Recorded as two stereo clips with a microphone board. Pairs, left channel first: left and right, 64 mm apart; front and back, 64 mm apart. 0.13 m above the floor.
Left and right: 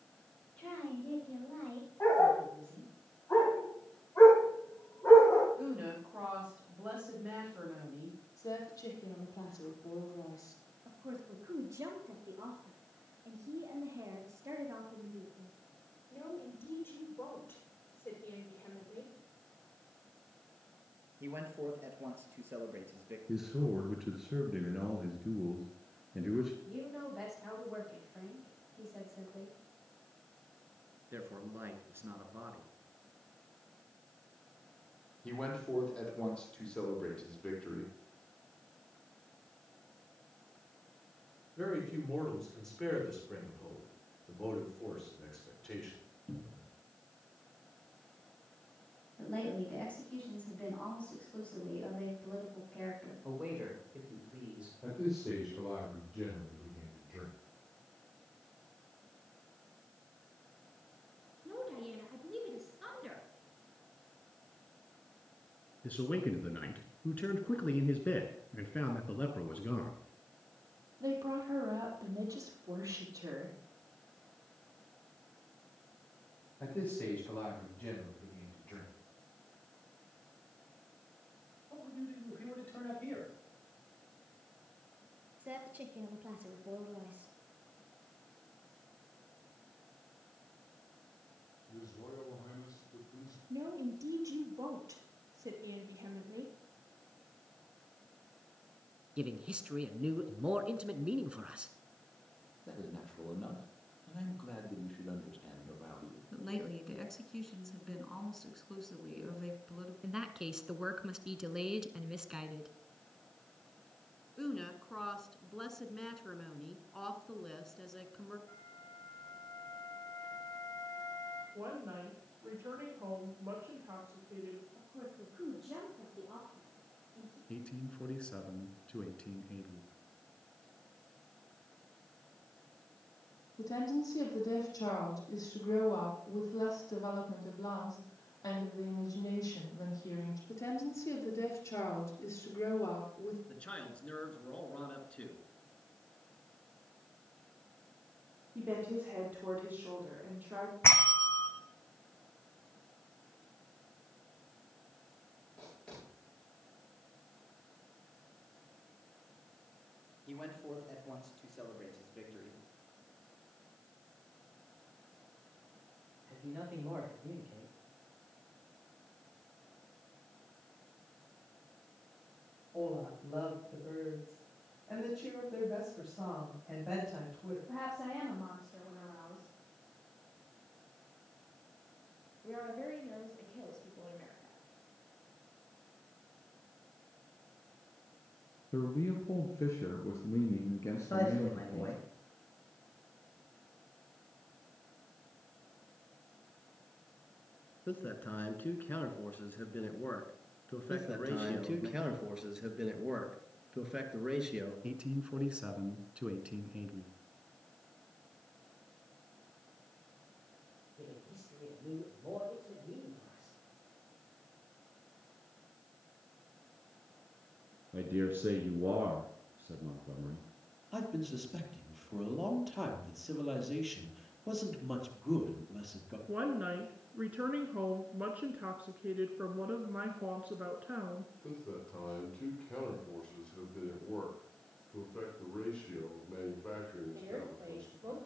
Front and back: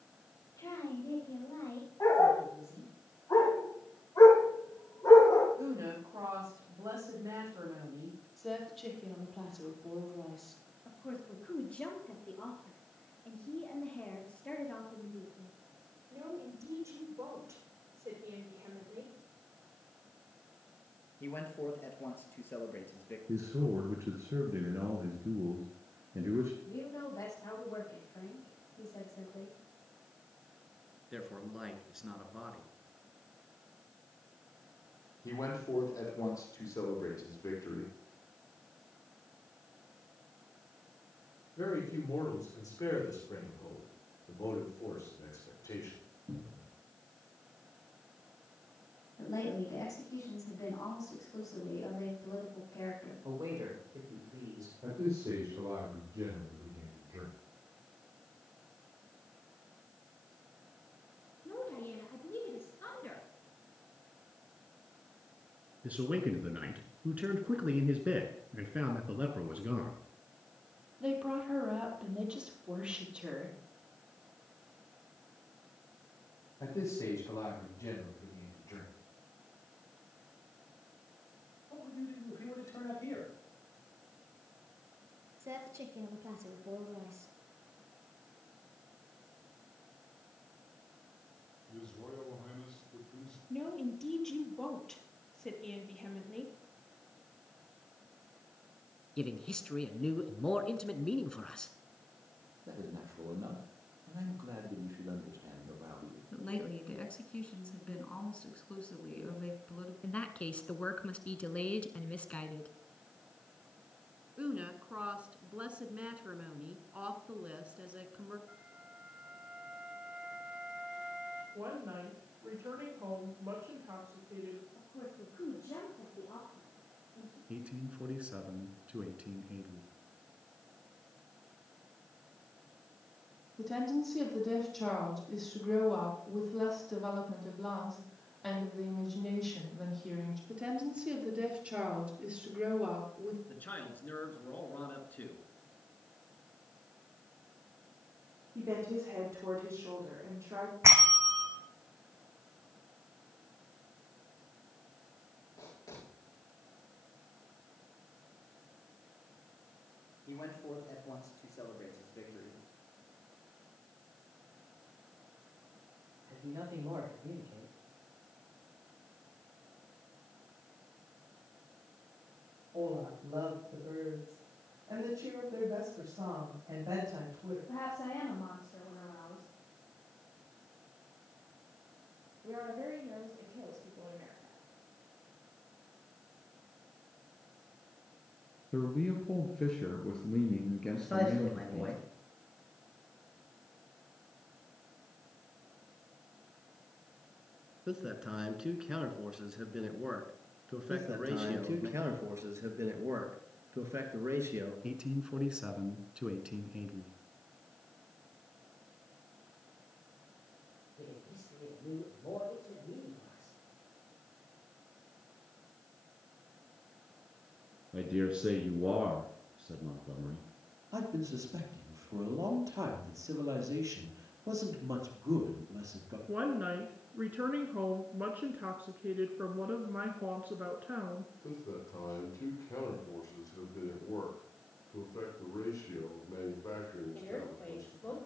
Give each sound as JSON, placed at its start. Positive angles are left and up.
{"t": 0.6, "sound": "a woman speaking", "azimuth_deg": 20, "distance_m": 9.0}
{"t": 2.0, "sound": "a dog barking", "azimuth_deg": 35, "distance_m": 9.0}
{"t": 5.6, "sound": "a woman speaking", "azimuth_deg": -160, "distance_m": 9.0}
{"t": 8.4, "sound": "a woman speaking", "azimuth_deg": 90, "distance_m": 4.5}
{"t": 10.8, "sound": "a woman speaking", "azimuth_deg": -65, "distance_m": 3.0}
{"t": 16.1, "sound": "a woman speaking", "azimuth_deg": 145, "distance_m": 7.5}
{"t": 21.2, "sound": "a man speaking", "azimuth_deg": -45, "distance_m": 2.5}
{"t": 23.3, "sound": "a man speaking", "azimuth_deg": -175, "distance_m": 1.9}
{"t": 26.6, "sound": "a woman speaking", "azimuth_deg": -5, "distance_m": 8.0}
{"t": 31.1, "sound": "a man speaking", "azimuth_deg": -100, "distance_m": 1.7}
{"t": 35.2, "sound": "a man speaking", "azimuth_deg": 15, "distance_m": 4.5}
{"t": 41.6, "sound": "a man speaking", "azimuth_deg": 5, "distance_m": 7.0}
{"t": 46.3, "sound": "a cupboard door", "azimuth_deg": 170, "distance_m": 1.9}
{"t": 49.2, "sound": "a woman speaking", "azimuth_deg": 20, "distance_m": 8.5}
{"t": 53.2, "sound": "a man speaking", "azimuth_deg": -160, "distance_m": 7.0}
{"t": 54.8, "sound": "a man speaking", "azimuth_deg": -175, "distance_m": 4.5}
{"t": 61.5, "sound": "a woman speaking", "azimuth_deg": -5, "distance_m": 1.9}
{"t": 65.8, "sound": "a man speaking", "azimuth_deg": 135, "distance_m": 1.2}
{"t": 71.0, "sound": "a woman speaking", "azimuth_deg": -105, "distance_m": 4.0}
{"t": 76.6, "sound": "a man speaking", "azimuth_deg": 30, "distance_m": 9.5}
{"t": 81.7, "sound": "a man speaking", "azimuth_deg": 25, "distance_m": 8.5}
{"t": 85.4, "sound": "a woman speaking", "azimuth_deg": -150, "distance_m": 2.5}
{"t": 91.7, "sound": "a man speaking", "azimuth_deg": 75, "distance_m": 4.0}
{"t": 93.5, "sound": "a woman speaking", "azimuth_deg": -80, "distance_m": 3.0}
{"t": 99.2, "sound": "a man speaking", "azimuth_deg": -55, "distance_m": 1.1}
{"t": 102.7, "sound": "a man speaking", "azimuth_deg": 165, "distance_m": 3.5}
{"t": 106.3, "sound": "a woman speaking", "azimuth_deg": 15, "distance_m": 1.7}
{"t": 110.0, "sound": "a woman speaking", "azimuth_deg": -20, "distance_m": 1.1}
{"t": 114.4, "sound": "a woman speaking", "azimuth_deg": 165, "distance_m": 1.1}
{"t": 118.5, "sound": "a flute", "azimuth_deg": 110, "distance_m": 4.5}
{"t": 121.5, "sound": "a woman speaking", "azimuth_deg": -140, "distance_m": 7.0}
{"t": 124.8, "sound": "a woman speaking", "azimuth_deg": 0, "distance_m": 4.0}
{"t": 127.5, "sound": "a man speaking", "azimuth_deg": 140, "distance_m": 1.3}
{"t": 133.6, "sound": "a woman speaking", "azimuth_deg": 90, "distance_m": 4.5}
{"t": 140.5, "sound": "a woman speaking", "azimuth_deg": 115, "distance_m": 3.0}
{"t": 143.5, "sound": "a man speaking", "azimuth_deg": 35, "distance_m": 1.9}
{"t": 148.6, "sound": "a woman speaking", "azimuth_deg": -150, "distance_m": 4.5}
{"t": 150.8, "sound": "a bell", "azimuth_deg": 140, "distance_m": 1.5}
{"t": 155.6, "sound": "writing", "azimuth_deg": 15, "distance_m": 9.5}
{"t": 160.3, "sound": "a man speaking", "azimuth_deg": 5, "distance_m": 4.0}
{"t": 166.3, "sound": "a man speaking", "azimuth_deg": -160, "distance_m": 9.0}
{"t": 172.7, "sound": "a woman speaking", "azimuth_deg": -175, "distance_m": 8.5}
{"t": 177.7, "sound": "a woman speaking", "azimuth_deg": -5, "distance_m": 4.0}
{"t": 182.4, "sound": "a woman speaking", "azimuth_deg": 165, "distance_m": 3.0}
{"t": 188.7, "sound": "a man speaking", "azimuth_deg": 75, "distance_m": 1.8}
{"t": 190.9, "sound": "a man speaking", "azimuth_deg": 85, "distance_m": 2.5}
{"t": 197.9, "sound": "a man speaking", "azimuth_deg": 110, "distance_m": 1.6}
{"t": 200.9, "sound": "a man speaking", "azimuth_deg": -165, "distance_m": 2.0}
{"t": 204.8, "sound": "a man speaking", "azimuth_deg": -130, "distance_m": 1.3}
{"t": 211.0, "sound": "a man speaking", "azimuth_deg": -10, "distance_m": 5.5}
{"t": 217.9, "sound": "a man speaking", "azimuth_deg": -120, "distance_m": 1.3}
{"t": 220.9, "sound": "a man speaking", "azimuth_deg": 180, "distance_m": 3.5}
{"t": 226.3, "sound": "a woman speaking", "azimuth_deg": -140, "distance_m": 1.3}
{"t": 231.4, "sound": "a man speaking", "azimuth_deg": 15, "distance_m": 6.0}
{"t": 237.1, "sound": "a woman speaking", "azimuth_deg": -60, "distance_m": 5.5}